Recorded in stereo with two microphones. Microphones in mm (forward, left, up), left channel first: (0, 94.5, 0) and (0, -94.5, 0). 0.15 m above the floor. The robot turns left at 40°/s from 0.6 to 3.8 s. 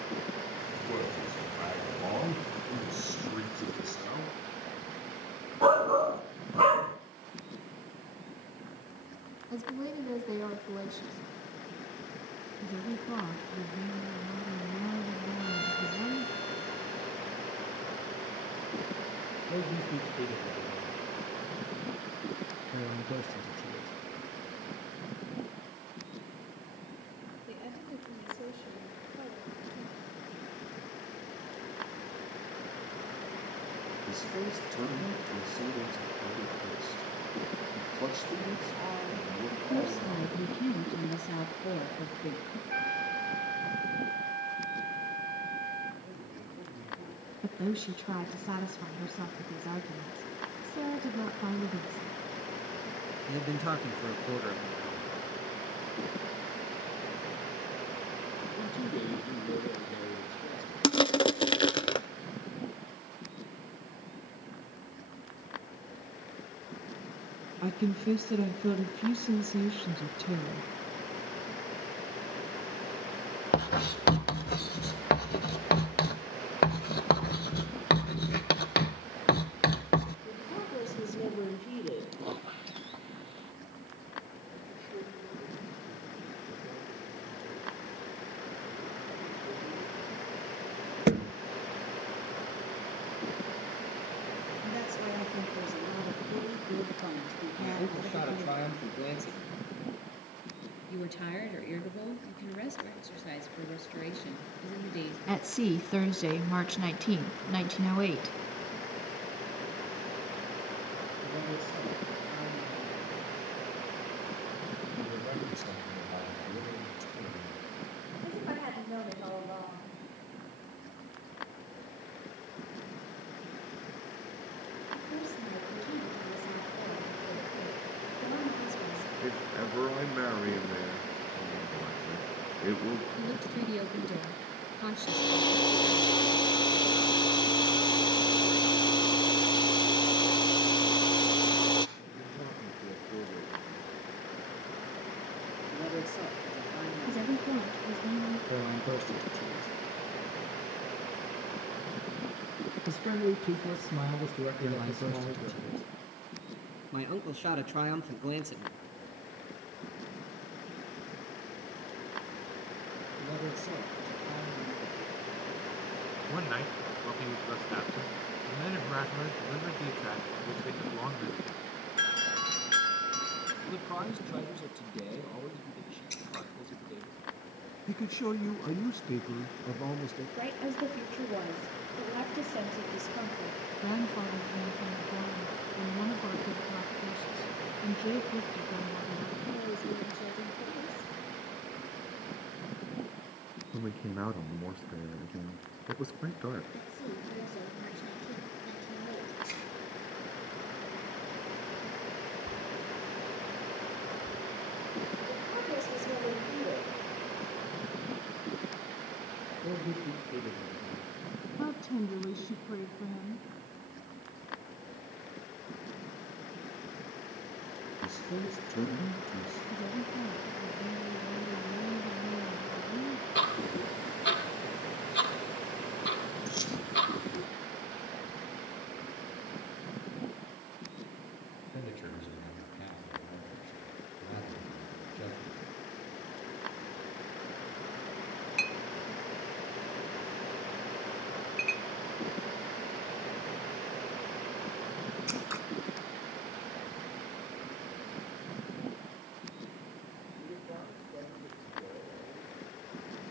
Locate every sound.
0.8 s a man speaking: 25° left, 9 m; by 4.3 s 95° right, 9 m
5.6 s a shout: 30° right (ahead or behind), 1.5 m
9.5 s a woman speaking: 20° right (ahead or behind), 1.6 m
12.6 s a woman speaking: 10° left (ahead or behind), 1.4 m
15.4 s a violin: 30° left (ahead or behind), 1.6 m
19.5 s a man speaking: 40° left (ahead or behind), 2.5 m
22.7 s a man speaking: 40° right (ahead or behind), 1.4 m
27.5 s a woman speaking: 45° right (ahead or behind), 6 m
34.1 s a man speaking: 20° right (ahead or behind), 5 m
39.5 s a woman speaking: 55° left (ahead or behind), 2.5 m
42.7 s a trumpet: 55° right (ahead or behind), 0.8 m
46.0 s a man speaking: 65° right (ahead or behind), 9.5 m
47.4 s a woman speaking: 25° right (ahead or behind), 1.6 m
53.3 s a man speaking: 15° right (ahead or behind), 1.4 m
58.5 s a man speaking: 70° left (ahead or behind), 4 m
60.8 s crushing: 25° left (ahead or behind), 0.8 m
67.6 s a woman speaking: 30° right (ahead or behind), 1.7 m
73.5 s writing: 55° left (ahead or behind), 1.1 m
80.2 s a woman speaking: 35° left (ahead or behind), 4.5 m
82.1 s a squeak: 30° right (ahead or behind), 1.8 m
84.5 s a man speaking: 55° right (ahead or behind), 6 m
91.1 s a thud: 60° right (ahead or behind), 0.6 m
94.6 s a woman speaking: 70° right (ahead or behind), 3.5 m
97.6 s a man speaking: 55° left (ahead or behind), 3 m
100.9 s a woman speaking: 60° left (ahead or behind), 3 m
105.3 s a woman speaking: centre (ahead or behind), 1.2 m
111.2 s a man speaking: 75° right (ahead or behind), 7.5 m
115.0 s a man speaking: 55° right (ahead or behind), 8 m
118.2 s a woman speaking: 70° right (ahead or behind), 6.5 m
124.9 s a woman speaking: 65° left (ahead or behind), 7.5 m
129.2 s a man speaking: 10° right (ahead or behind), 2.0 m
133.2 s a woman speaking: 55° right (ahead or behind), 2 m
135.1 s a hair dryer: 25° left (ahead or behind), 0.8 m
142.0 s a man speaking: 55° left (ahead or behind), 3 m
145.7 s a man speaking: 10° right (ahead or behind), 3 m
147.1 s a woman speaking: 45° right (ahead or behind), 2.5 m
148.5 s a man speaking: 35° right (ahead or behind), 1.7 m
152.9 s a man speaking: 35° right (ahead or behind), 1.9 m
154.6 s a man speaking: 30° right (ahead or behind), 1.2 m
156.9 s a man speaking: 35° right (ahead or behind), 1.3 m
163.2 s a man speaking: 35° right (ahead or behind), 2 m
166.3 s a man speaking: centre (ahead or behind), 1.5 m
172.0 s a doorbell: 25° right (ahead or behind), 3 m
173.6 s a man speaking: 5° right (ahead or behind), 1.6 m
176.1 s scissors: 60° left (ahead or behind), 1.4 m
177.9 s a man speaking: 20° left (ahead or behind), 1.0 m
180.4 s a woman speaking: 35° right (ahead or behind), 3.5 m
183.8 s a woman speaking: 25° left (ahead or behind), 1.8 m
189.5 s a woman speaking: 70° left (ahead or behind), 3.5 m
193.7 s a man speaking: 5° right (ahead or behind), 1.3 m
196.7 s a woman speaking: 70° left (ahead or behind), 6 m
199.4 s a thud: 50° left (ahead or behind), 7.5 m
202.5 s a whoosh: 80° left, 7 m
205.3 s a woman speaking: 35° right (ahead or behind), 8 m
209.6 s a man speaking: 45° right (ahead or behind), 3 m
211.6 s a woman speaking: 20° left (ahead or behind), 1.1 m
218.0 s a man speaking: 50° left (ahead or behind), 2.5 m
219.7 s a woman speaking: 35° left (ahead or behind), 2.5 m
223.3 s ticking: 70° left (ahead or behind), 2 m
226.5 s keys jangling: 20° left (ahead or behind), 2 m
231.7 s a man speaking: 70° left (ahead or behind), 6 m
238.6 s a clink: centre (ahead or behind), 0.9 m
245.3 s scissors: 15° right (ahead or behind), 0.9 m
250.4 s a man speaking: 25° right (ahead or behind), 8 m